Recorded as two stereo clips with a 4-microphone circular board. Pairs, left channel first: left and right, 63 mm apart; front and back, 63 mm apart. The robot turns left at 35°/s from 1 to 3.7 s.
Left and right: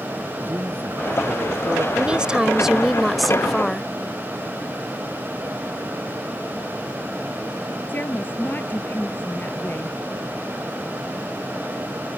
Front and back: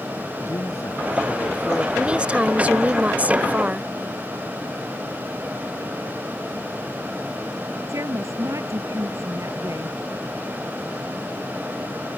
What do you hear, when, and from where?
0.4 s a man speaking: 35° right; by 1.9 s 65° right
1.9 s a woman speaking: 130° right; by 3.9 s 165° left
7.9 s a woman speaking: 150° left